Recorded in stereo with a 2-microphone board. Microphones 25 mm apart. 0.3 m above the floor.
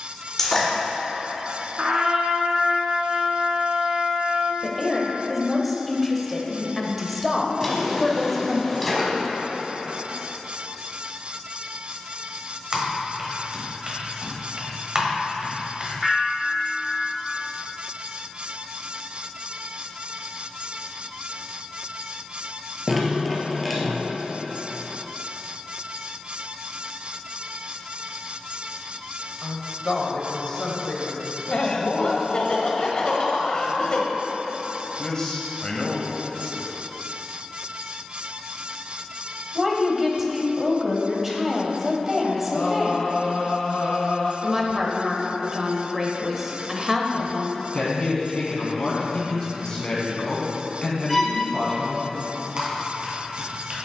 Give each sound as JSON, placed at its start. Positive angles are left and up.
{"t": 0.4, "sound": "frying", "side_deg": 15, "distance_m": 2.5}
{"t": 1.8, "sound": "a trumpet", "side_deg": -45, "distance_m": 1.2}
{"t": 4.6, "sound": "a woman speaking", "side_deg": 0, "distance_m": 0.9}
{"t": 7.6, "sound": "a drawer", "side_deg": 5, "distance_m": 1.4}
{"t": 12.7, "sound": "typing on a keyboard", "side_deg": -30, "distance_m": 1.6}
{"t": 16.0, "sound": "a bell", "side_deg": 10, "distance_m": 0.6}
{"t": 22.9, "sound": "dripping", "side_deg": -5, "distance_m": 1.4}
{"t": 29.4, "sound": "a woman speaking", "side_deg": 25, "distance_m": 1.1}
{"t": 31.5, "sound": "laughter", "side_deg": 35, "distance_m": 1.1}
{"t": 35.0, "sound": "a man speaking", "side_deg": 30, "distance_m": 1.3}
{"t": 39.5, "sound": "a woman speaking", "side_deg": -15, "distance_m": 1.2}
{"t": 42.5, "sound": "singing", "side_deg": 65, "distance_m": 1.4}
{"t": 44.4, "sound": "a woman speaking", "side_deg": -15, "distance_m": 0.9}
{"t": 47.7, "sound": "a man speaking", "side_deg": 40, "distance_m": 2.0}
{"t": 51.1, "sound": "a violin", "side_deg": 5, "distance_m": 1.2}
{"t": 52.6, "sound": "typing on a keyboard", "side_deg": -40, "distance_m": 2.0}